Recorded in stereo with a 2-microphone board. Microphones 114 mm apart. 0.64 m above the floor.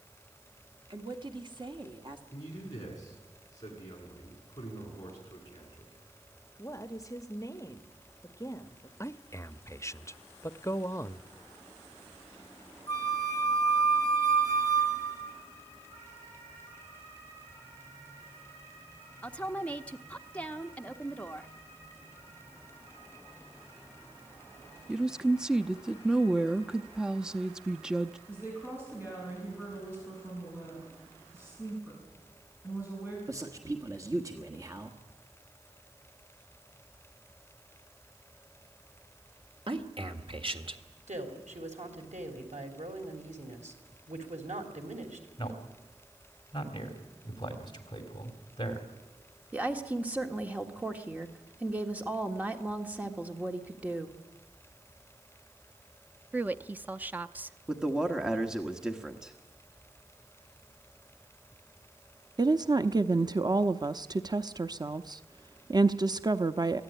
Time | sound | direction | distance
0.9 | a woman speaking | 40° right (ahead or behind) | 1.8 m
2.3 | a man speaking | 30° left (ahead or behind) | 7.5 m
6.6 | a woman speaking | 30° left (ahead or behind) | 1.0 m
9.0 | a man speaking | 25° left (ahead or behind) | 0.6 m
12.9 | a flute | 25° left (ahead or behind) | 3 m
19.2 | a woman speaking | 10° left (ahead or behind) | 1.0 m
24.9 | a woman speaking | 5° right (ahead or behind) | 0.6 m
28.3 | a woman speaking | 20° right (ahead or behind) | 7 m
33.3 | a man speaking | 25° right (ahead or behind) | 1.4 m
39.7 | a man speaking | 45° right (ahead or behind) | 1.8 m
41.1 | a woman speaking | 75° right (ahead or behind) | 3.5 m
45.4 | a man speaking | 40° left (ahead or behind) | 3.5 m
49.5 | a woman speaking | 10° right (ahead or behind) | 1.7 m
56.3 | a woman speaking | 15° right (ahead or behind) | 0.6 m
57.7 | a man speaking | 5° right (ahead or behind) | 1.3 m
62.4 | a woman speaking | 35° right (ahead or behind) | 0.6 m